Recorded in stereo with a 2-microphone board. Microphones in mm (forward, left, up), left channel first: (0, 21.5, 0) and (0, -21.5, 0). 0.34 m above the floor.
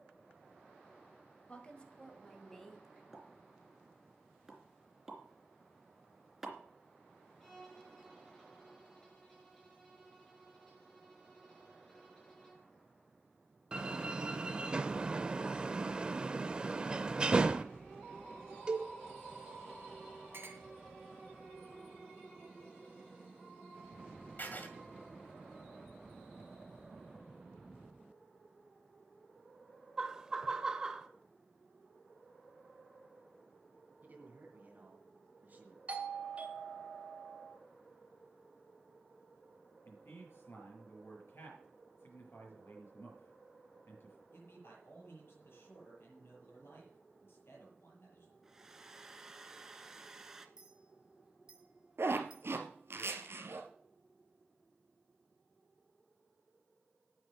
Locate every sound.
1.5 s a woman speaking: 30° left (ahead or behind), 1.9 m; by 3.0 s 5° left (ahead or behind), 3 m
3.1 s a pop: 5° right (ahead or behind), 2.5 m
7.4 s a violin: 15° left (ahead or behind), 4.5 m
13.7 s a door slam: 20° right (ahead or behind), 0.9 m
18.7 s a cowbell: 25° right (ahead or behind), 1.1 m
20.3 s a clink: 65° right (ahead or behind), 1.9 m
24.4 s writing: 50° left (ahead or behind), 2 m
30.0 s laughter: 15° right (ahead or behind), 1.0 m
34.0 s a man speaking: 45° right (ahead or behind), 2.5 m
35.9 s a doorbell: 30° right (ahead or behind), 1.9 m
39.9 s a man speaking: 70° left (ahead or behind), 6.5 m
44.3 s a man speaking: 65° left (ahead or behind), 7.5 m
48.4 s a hair dryer: 10° right (ahead or behind), 1.1 m
50.6 s a clink: 20° right (ahead or behind), 4 m
52.0 s a zipper: 70° right (ahead or behind), 1.8 m